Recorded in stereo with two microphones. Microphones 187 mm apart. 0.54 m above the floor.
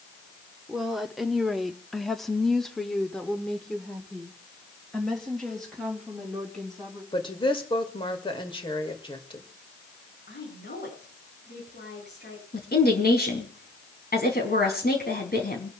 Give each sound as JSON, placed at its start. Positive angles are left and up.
{"t": 0.7, "sound": "a woman speaking", "side_deg": 0, "distance_m": 1.4}
{"t": 7.1, "sound": "a woman speaking", "side_deg": 25, "distance_m": 2.5}
{"t": 10.3, "sound": "a woman speaking", "side_deg": 65, "distance_m": 10.0}
{"t": 12.5, "sound": "a woman speaking", "side_deg": 55, "distance_m": 4.0}